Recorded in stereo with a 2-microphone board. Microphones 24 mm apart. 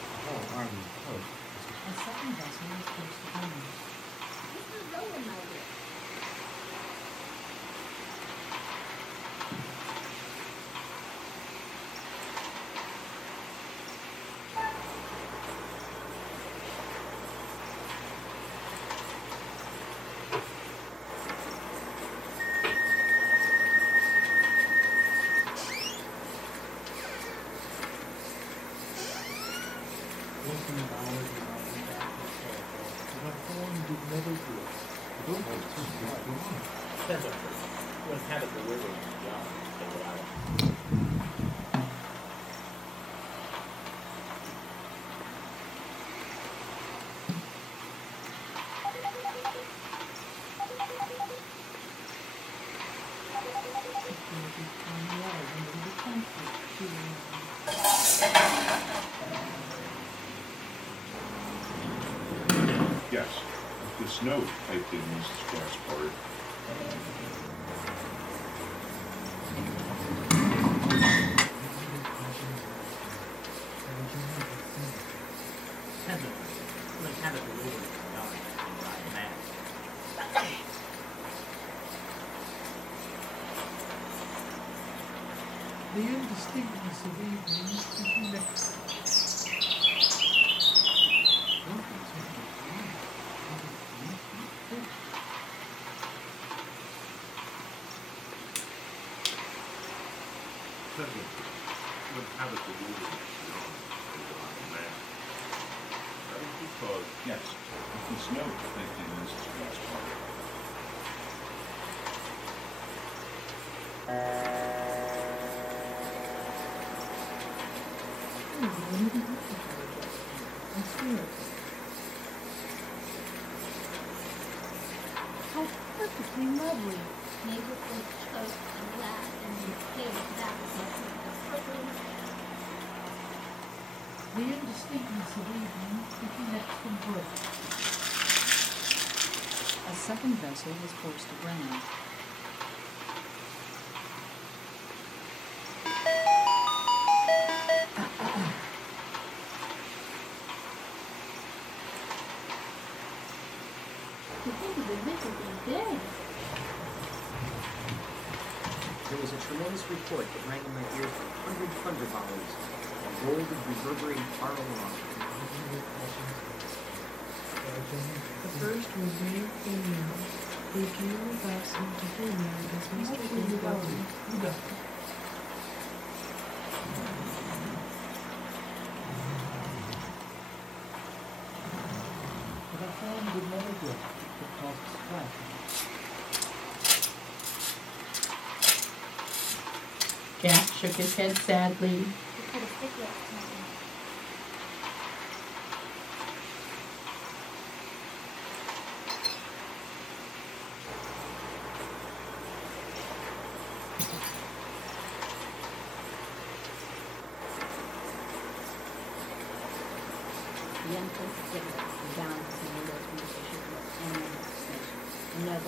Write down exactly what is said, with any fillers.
Oh, I'm close. The second vessel is close to home. This is rolling, my dear. Depends on when habit the word is young, take it out. Yes, this note typed in Missus Gaspard. The indistinctness of evening is next. What habit the word is young and man? That is because yes, this note typed in Missus Gaspard. How perfectly lovely. Neighborhood coat and black and the pale back purple. The indistinctness of evening is next from birth. A second vessel was forced aground. To think of the Mitchell being dead. There was a tremendous report that rang in my ears like a hundred thunder volleys, a roll of reverberating far along. The first was made female. They came with us into Finland as Mister Finland. But I found it never good because it's flashing. Jack shook his head sadly. You put a sticky up to me. The uncle cigarette down to the window from the station and another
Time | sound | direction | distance
0.1 | a man speaking | 40° left (ahead or behind) | 2 m
1.9 | a woman speaking | 30° right (ahead or behind) | 1.8 m
4.5 | a woman speaking | 20° left (ahead or behind) | 4 m
9.5 | an explosion | 50° right (ahead or behind) | 2 m
14.6 | a flute | 10° right (ahead or behind) | 2.5 m
20.3 | hammering | 5° left (ahead or behind) | 6.5 m
22.4 | a flute | 50° right (ahead or behind) | 1.8 m
25.6 | a squeak | 10° left (ahead or behind) | 1.1 m
30.4 | a man speaking | 35° right (ahead or behind) | 3.5 m
33.1 | a man speaking | 20° right (ahead or behind) | 1.5 m
35.3 | a man speaking | 35° right (ahead or behind) | 1.6 m
37.0 | a man speaking | 40° left (ahead or behind) | 5.5 m
40.4 | chewing | 15° right (ahead or behind) | 1.3 m
41.7 | a snare drum | 25° left (ahead or behind) | 1.7 m
47.3 | a snare drum | 65° right (ahead or behind) | 1.8 m
48.8 | a phone ringing | 55° left (ahead or behind) | 1.1 m
54.1 | a woman speaking | 15° left (ahead or behind) | 1.8 m
57.7 | dishes clattering | 5° right (ahead or behind) | 0.9 m
59.2 | a sliding door | 60° left (ahead or behind) | 0.9 m
63.1 | a man speaking | 20° left (ahead or behind) | 5.5 m
66.7 | a sliding door | 55° left (ahead or behind) | 1.6 m
71.5 | a man speaking | 60° left (ahead or behind) | 1.9 m
76.0 | a man speaking | 40° right (ahead or behind) | 1.4 m
80.2 | a sneeze | 10° right (ahead or behind) | 1.1 m
85.9 | a man speaking | 10° left (ahead or behind) | 3 m
87.5 | a bird | 10° left (ahead or behind) | 5.5 m
91.7 | a man speaking | centre (ahead or behind) | 1.5 m
98.5 | a finger snap | 15° left (ahead or behind) | 1.7 m
100.8 | a man speaking | 10° right (ahead or behind) | 2.5 m
107.2 | a man speaking | 15° left (ahead or behind) | 6.5 m
114.1 | a piano | 40° right (ahead or behind) | 0.7 m
118.5 | a woman speaking | 15° left (ahead or behind) | 5.5 m
125.5 | a woman speaking | 20° left (ahead or behind) | 1.0 m
127.4 | a woman speaking | 55° left (ahead or behind) | 3 m
134.3 | a man speaking | centre (ahead or behind) | 2.5 m
137.4 | crumpling | 30° left (ahead or behind) | 1.7 m
139.9 | a woman speaking | 10° left (ahead or behind) | 1.0 m
145.8 | a ringtone | 45° left (ahead or behind) | 0.6 m
148.0 | throat clearing | 50° right (ahead or behind) | 1.2 m
154.4 | a woman speaking | 30° right (ahead or behind) | 2.5 m
156.3 | footsteps | 45° right (ahead or behind) | 3.5 m
159.1 | a man speaking | 10° right (ahead or behind) | 1.8 m
165.3 | a man speaking | 40° left (ahead or behind) | 5.5 m
168.4 | a woman speaking | 35° right (ahead or behind) | 2.5 m
172.9 | a woman speaking | 40° right (ahead or behind) | 2 m
176.8 | a zipper | 50° left (ahead or behind) | 0.6 m
182.7 | a man speaking | 20° right (ahead or behind) | 1.6 m
185.7 | a camera shutter | 15° left (ahead or behind) | 6 m
190.4 | a woman speaking | 50° left (ahead or behind) | 3.5 m
192.4 | a woman speaking | 5° right (ahead or behind) | 1.5 m
199.1 | a bell | 50° left (ahead or behind) | 0.6 m
204.0 | a clunk | 55° right (ahead or behind) | 1.4 m
210.8 | a woman speaking | 5° left (ahead or behind) | 5.5 m